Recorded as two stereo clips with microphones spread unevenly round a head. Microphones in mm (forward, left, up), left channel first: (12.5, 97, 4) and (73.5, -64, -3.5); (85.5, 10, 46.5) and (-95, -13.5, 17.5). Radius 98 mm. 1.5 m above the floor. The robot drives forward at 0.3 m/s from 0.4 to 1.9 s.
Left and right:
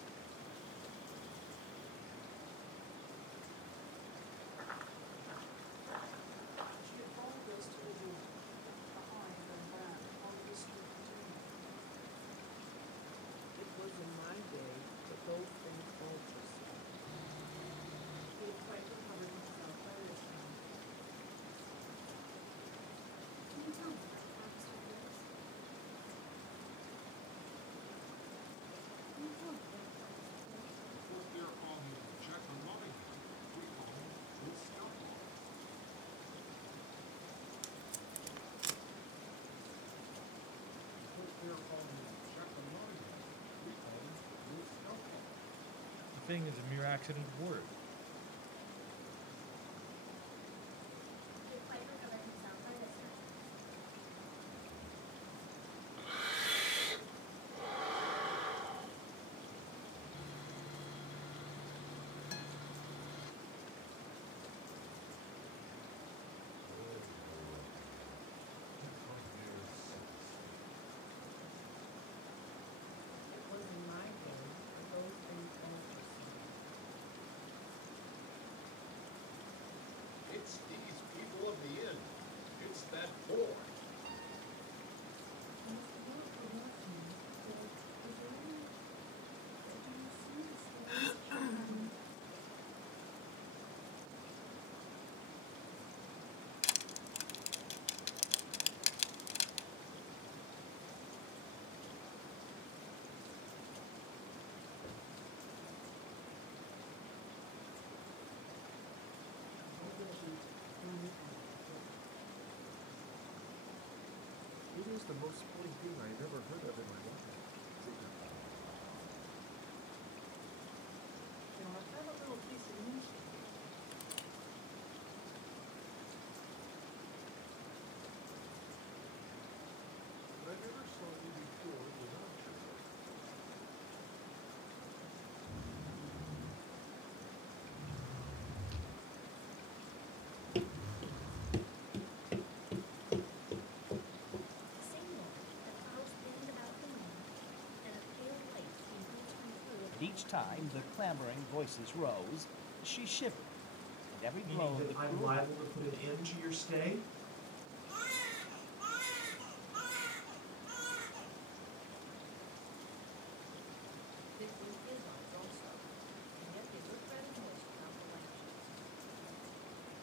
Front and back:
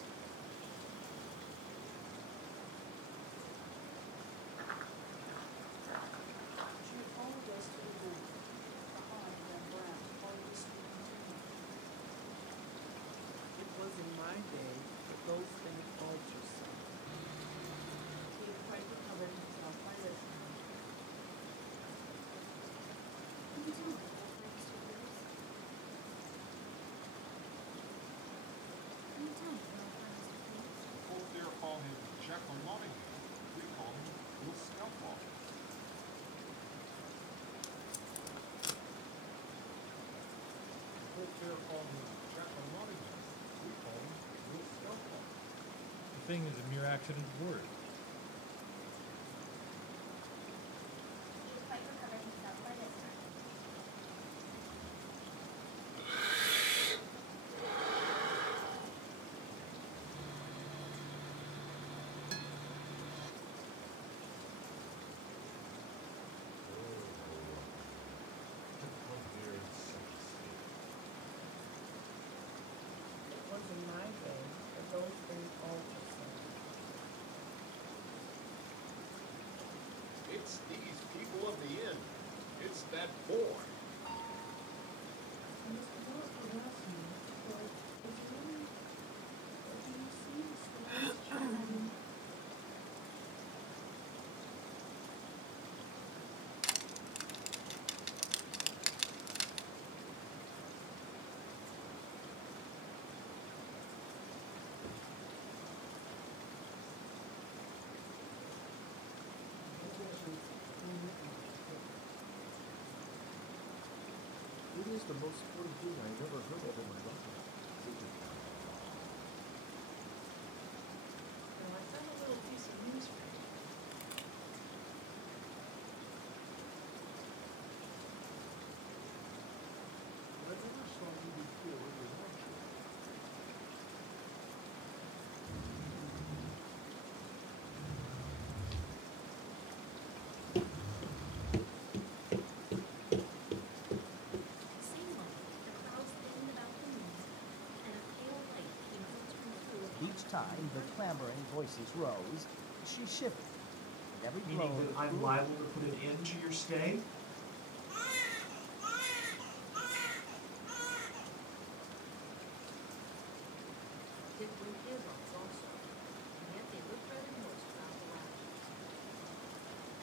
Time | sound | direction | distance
4.6 | running footsteps | 170° right | 1.7 m
6.8 | a woman speaking | 100° right | 4.5 m
13.6 | a woman speaking | 155° left | 0.9 m
17.1 | sawing | straight behind | 2.5 m
18.4 | a woman speaking | 115° right | 3 m
23.5 | a woman speaking | 65° right | 5 m
29.2 | a woman speaking | 155° right | 0.6 m
30.9 | a man speaking | 135° left | 4.5 m
37.6 | tape being pulled | 55° right | 1.0 m
41.0 | a man speaking | 140° left | 1.8 m
46.1 | a man speaking | 35° right | 0.7 m
51.5 | a woman speaking | 85° right | 8.5 m
54.5 | breathing | 125° right | 2.5 m
60.1 | sawing | 130° left | 4 m
62.3 | a guitar | 140° left | 1.3 m
66.6 | a man speaking | 85° right | 4 m
73.3 | a woman speaking | 145° left | 4 m
80.3 | a man speaking | 155° left | 3 m
84.0 | a piano | 70° right | 4.5 m
85.6 | a woman speaking | 55° right | 6 m
90.9 | throat clearing | 105° left | 0.5 m
96.6 | crushing | 90° left | 0.7 m
104.8 | a thud | 165° left | 5.5 m
109.6 | a man speaking | 70° right | 7.5 m
114.7 | a man speaking | 60° right | 0.7 m
118.2 | an explosion | 75° right | 1.7 m
121.6 | a woman speaking | 150° right | 4.5 m
123.9 | crushing | 95° left | 1.3 m
130.4 | a man speaking | 105° right | 2.0 m
135.5 | a zipper | 85° right | 9.5 m
140.6 | running footsteps | 40° right | 1.9 m
144.8 | a woman speaking | 150° left | 2.5 m
149.9 | a man speaking | 70° left | 0.5 m
154.4 | a man speaking | 80° right | 7 m
157.9 | a baby crying | 100° right | 5.5 m
164.4 | a woman speaking | 85° right | 3 m